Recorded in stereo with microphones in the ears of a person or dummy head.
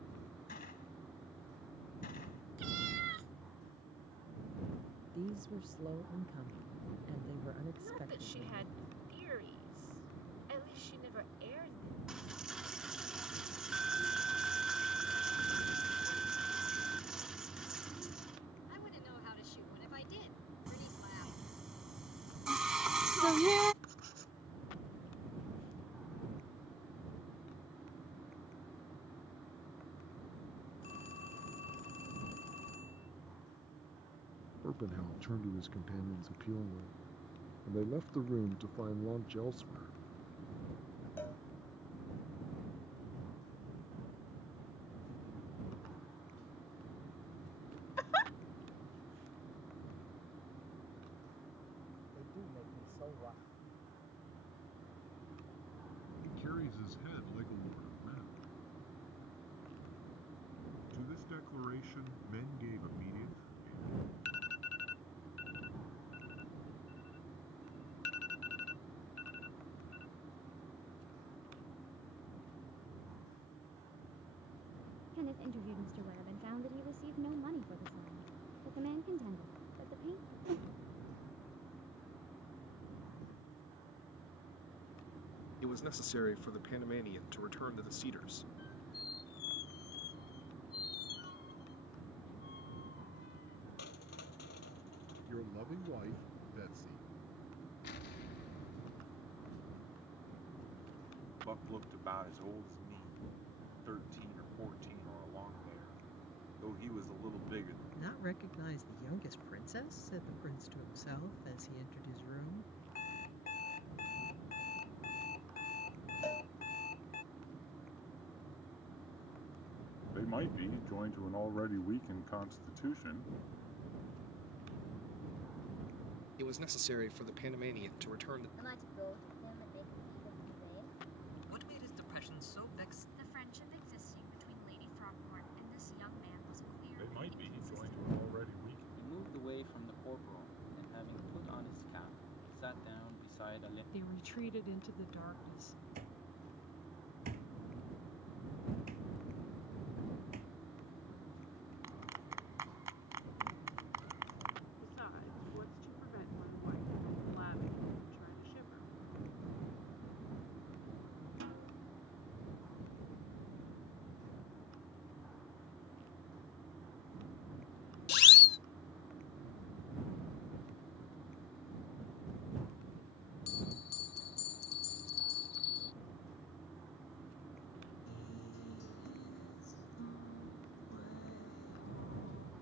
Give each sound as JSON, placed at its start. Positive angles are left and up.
{"t": 0.5, "sound": "a gunshot", "side_deg": 45}
{"t": 2.6, "sound": "a cat meowing", "side_deg": -80}
{"t": 5.1, "sound": "a woman speaking", "side_deg": -20}
{"t": 7.7, "sound": "a woman speaking", "side_deg": -60}
{"t": 12.1, "sound": "a dropped coin", "side_deg": -5}
{"t": 18.7, "sound": "a woman speaking", "side_deg": 80}
{"t": 20.7, "sound": "singing", "side_deg": -5}
{"t": 23.8, "sound": "writing", "side_deg": -55}
{"t": 30.8, "sound": "a phone ringing", "side_deg": 30}
{"t": 34.6, "sound": "a man speaking", "side_deg": 0}
{"t": 41.2, "sound": "a cowbell", "side_deg": 10}
{"t": 48.0, "sound": "a giggle", "side_deg": 15}
{"t": 52.1, "sound": "a man speaking", "side_deg": -10}
{"t": 56.2, "sound": "a man speaking", "side_deg": 85}
{"t": 60.9, "sound": "a man speaking", "side_deg": -55}
{"t": 64.2, "sound": "an alarm", "side_deg": 70}
{"t": 75.1, "sound": "a woman speaking", "side_deg": -25}
{"t": 80.5, "sound": "a whoosh", "side_deg": -55}
{"t": 85.6, "sound": "a man speaking", "side_deg": 60}
{"t": 88.6, "sound": "a squeak", "side_deg": 50}
{"t": 95.3, "sound": "a man speaking", "side_deg": -35}
{"t": 97.8, "sound": "an explosion", "side_deg": 60}
{"t": 101.4, "sound": "a man speaking", "side_deg": -15}
{"t": 108.0, "sound": "a woman speaking", "side_deg": 40}
{"t": 113.0, "sound": "an alarm clock", "side_deg": 45}
{"t": 116.2, "sound": "a cowbell", "side_deg": 15}
{"t": 120.1, "sound": "a man speaking", "side_deg": 15}
{"t": 126.4, "sound": "a man speaking", "side_deg": -55}
{"t": 128.6, "sound": "a woman speaking", "side_deg": 15}
{"t": 131.5, "sound": "a man speaking", "side_deg": 85}
{"t": 133.2, "sound": "a woman speaking", "side_deg": -70}
{"t": 137.0, "sound": "a man speaking", "side_deg": -55}
{"t": 139.0, "sound": "a man speaking", "side_deg": 20}
{"t": 143.9, "sound": "a woman speaking", "side_deg": 65}
{"t": 145.9, "sound": "an alarm clock", "side_deg": -40}
{"t": 151.8, "sound": "a clap", "side_deg": -15}
{"t": 154.8, "sound": "a woman speaking", "side_deg": 55}
{"t": 161.4, "sound": "a snare drum", "side_deg": -60}
{"t": 168.1, "sound": "a siren", "side_deg": 60}
{"t": 173.5, "sound": "a bell", "side_deg": 55}
{"t": 178.1, "sound": "a guitar", "side_deg": 55}